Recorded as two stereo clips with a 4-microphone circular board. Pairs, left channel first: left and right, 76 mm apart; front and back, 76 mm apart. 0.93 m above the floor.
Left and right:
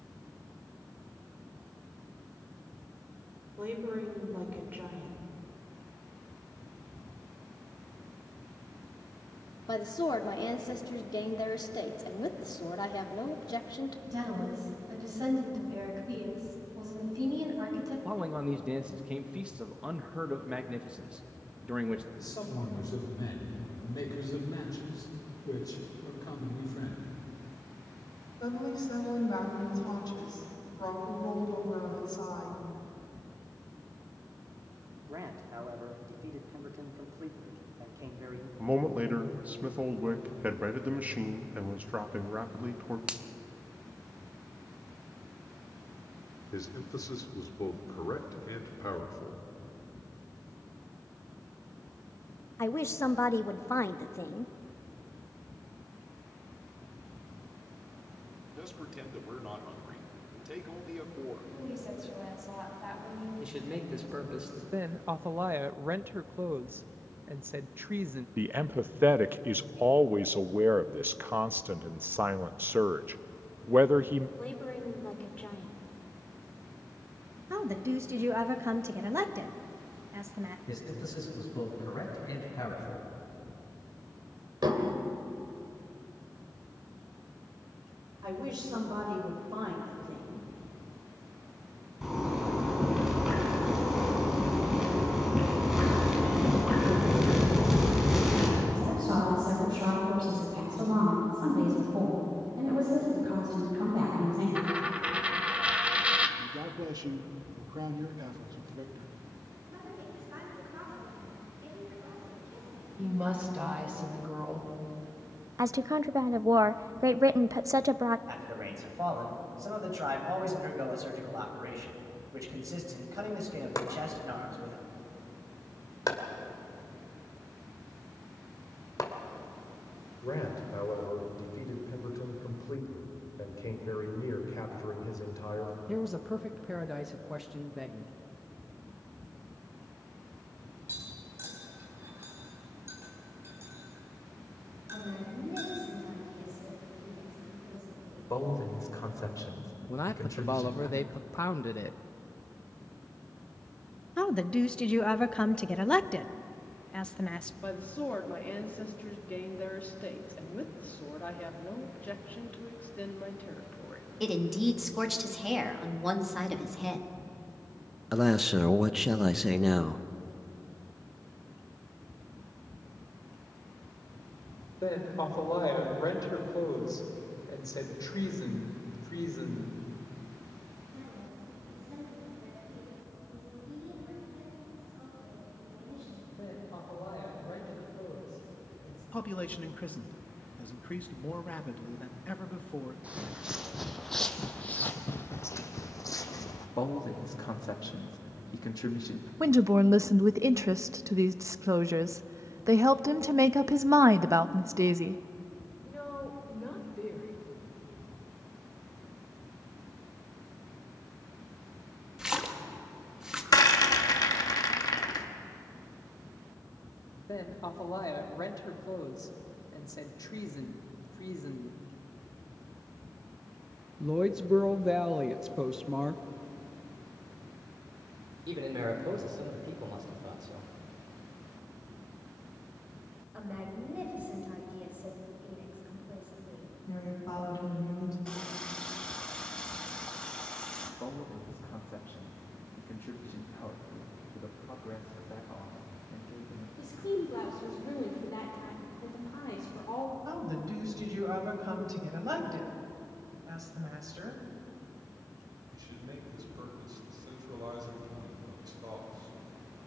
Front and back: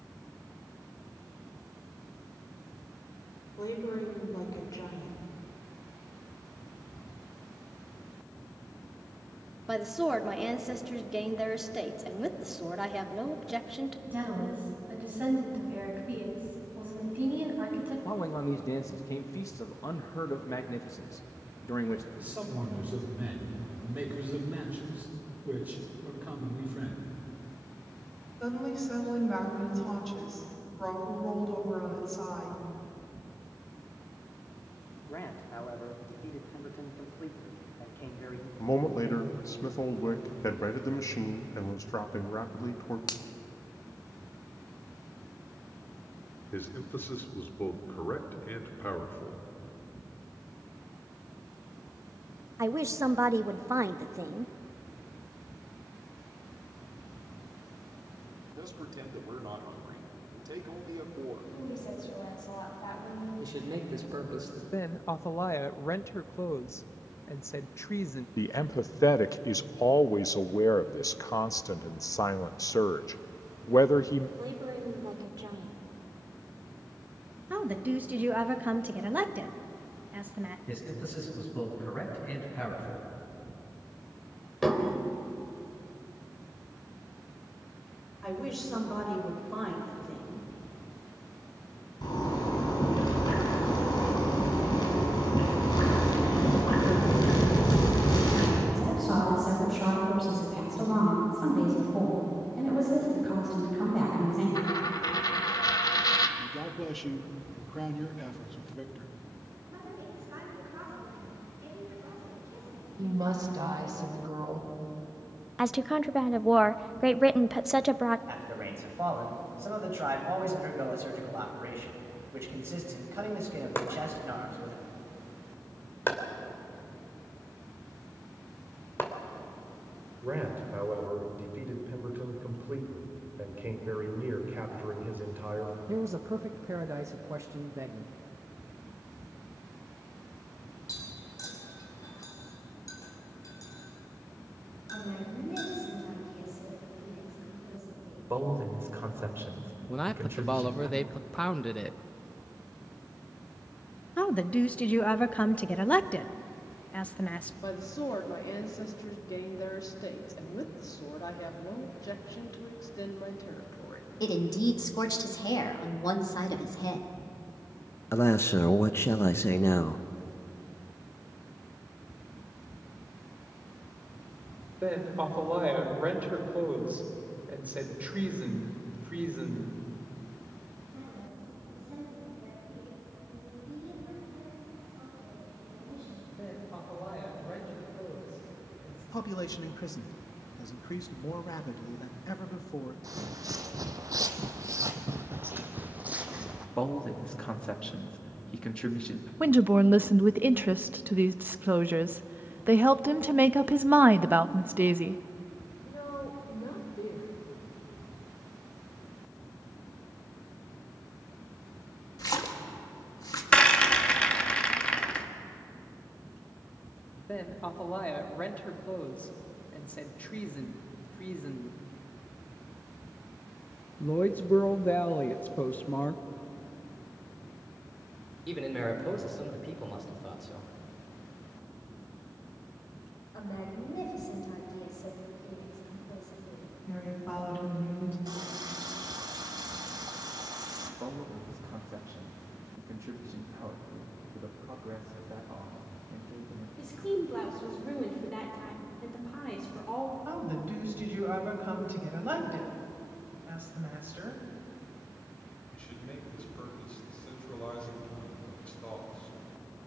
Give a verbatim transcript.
Laboring like a giant. By the sword my ancestors gained their estates, and with the sword I have no objection to... Daedalus, a descendant of Erechtheus, was an Athenian architect. Following on these dances came feasts of unheard of magnificence, during which some mourners of men, makers of matches, which are commonly friends. Suddenly settling back on its haunches, Rocco rolled over on its side. Grant, however, defeated Pemberton completely and came very... A moment later, Smith Oldwick had righted the machine and was dropping rapidly toward... His emphasis was both correct and powerful. I wish somebody would find the thing. Just pretend that we're not hungry. Take only a four. Please set your ass out that way. We should make this purpose. Then Athaliah rent her clothes and said treason. The empathetic is always aware of this constant and silent surge, whether he... Laboring like a giant. How the deuce did you ever come to get elected? Asked the man. His emphasis was both correct and powerful. I wish somebody would find the thing. Steps saw that several sharp horses had passed along, some days before, and it was this that caused him to come back in his anger. God bless you and crown your efforts with victory. Mother made this final crossing for me, gave me the blessing of kissing. You must die, said the girl. As to contraband of war, Great Britain put such a broad... After the rains have fallen, some of the tribe always undergo a surgical operation, which consists in cutting the skin of the chest and arms with a... Grant, however, defeated Pemberton completely and came very near capturing his entire... There was a perfect paradise of question begging. A magnificent idea, said Felix complacently. Bolden's conceptions. When I put the ball over, they pounded it. How the deuce did you ever come to get elected? Asked the master. By the sword my ancestors gained their estates, and with the sword I have no objection to extend my territory. It indeed scorched his hair on one side of his head. Alas, sir, what shall I say now? Then Athaliah rent her clothes and said, treason, treason. Population in Christendom has increased more rapidly than ever before. Bolden's conceptions, he contributed. Winterbourne listened with interest to these disclosures. They helped him to make up his mind about Miss Daisy. No, not very. Then Athaliah rent her clothes and said, treason, treason. Lloydsboro Valley, its postmark. Even in Mariposa, some of the people must have thought so. A magnificent idea, said Felix complacently. Meredith followed him amused. Bolden's conceptions, he contributed powerfully to the progress of that art and gave him a... His clean blouse was ruined for that time, and the pies for all... How the deuce did you ever come to get elected? Asked the master. We should make this purpose the centralizing point of his thoughts.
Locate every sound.
3.6 s a woman speaking: 25° right, 4 m
9.7 s a woman speaking: 95° left, 2.0 m
14.1 s a woman speaking: 115° right, 6.5 m
18.1 s a man speaking: 20° right, 1.1 m
22.2 s a man speaking: 110° left, 4 m
28.4 s a woman speaking: 85° left, 6 m
35.1 s a man speaking: 50° right, 2 m
38.6 s a man speaking: 25° right, 1.4 m
43.1 s a finger snap: 15° right, 0.8 m
46.5 s a man speaking: 60° left, 2 m
52.6 s a woman speaking: 135° left, 0.9 m
58.5 s a man speaking: 170° right, 2.5 m
61.5 s a woman speaking: 5° right, 6 m
63.4 s a man speaking: 165° right, 2.5 m
64.7 s a woman speaking: 35° right, 0.6 m
68.4 s a man speaking: 30° right, 0.6 m
74.4 s a woman speaking: 160° left, 3 m
77.5 s a woman speaking: 120° right, 1.3 m
80.7 s a man speaking: 65° left, 6.5 m
84.6 s dishes clattering: 85° right, 2.5 m
88.2 s a woman speaking: 90° right, 4.5 m
92.0 s a zipper: 5° right, 6.5 m
98.7 s a woman speaking: 90° right, 6.5 m
104.5 s a dropped coin: 15° right, 1.7 m
106.4 s a man speaking: 85° right, 1.7 m
109.7 s a woman speaking: 130° right, 10 m
113.0 s a woman speaking: 155° right, 4.5 m
115.6 s a woman speaking: 95° right, 0.6 m
118.3 s a man speaking: 125° right, 4.5 m
123.8 s chopping: 60° left, 2.5 m
130.2 s a man speaking: 120° left, 3.5 m
135.9 s a man speaking: 170° right, 1.1 m
140.9 s tapping: 35° right, 4.5 m
144.9 s a woman speaking: 95° right, 9.5 m
148.3 s a man speaking: 125° left, 3.5 m
149.9 s a man speaking: 80° left, 0.5 m
154.2 s a woman speaking: 35° left, 0.7 m
157.6 s a woman speaking: 25° left, 2 m
164.2 s a woman speaking: straight ahead, 1.9 m
168.1 s a man speaking: 5° right, 0.9 m
174.8 s a woman speaking: 115° left, 3.5 m
180.9 s a woman speaking: 115° right, 8.5 m
186.4 s a woman speaking: 70° left, 5.5 m
189.1 s a man speaking: 25° left, 1.3 m
193.0 s footsteps: 155° right, 2.0 m; by 196.7 s 105° left, 2 m
196.8 s a man speaking: 75° left, 1.7 m
199.4 s a woman speaking: 120° right, 0.6 m
205.8 s a woman speaking: 10° left, 3 m
212.2 s a splash: 10° right, 1.9 m
213.5 s a rattle: 75° left, 1.6 m
217.3 s a woman speaking: 70° left, 2 m
224.0 s a woman speaking: 20° right, 0.9 m
228.5 s a man speaking: 90° right, 3 m
233.3 s a woman speaking: 20° right, 4.5 m
236.9 s a woman speaking: 60° left, 7 m
238.2 s a running tap: 170° left, 3 m
241.0 s a man speaking: 145° left, 1.9 m
246.8 s a woman speaking: 80° left, 3 m
250.2 s a woman speaking: 120° right, 4.5 m
255.7 s a man speaking: 70° right, 5 m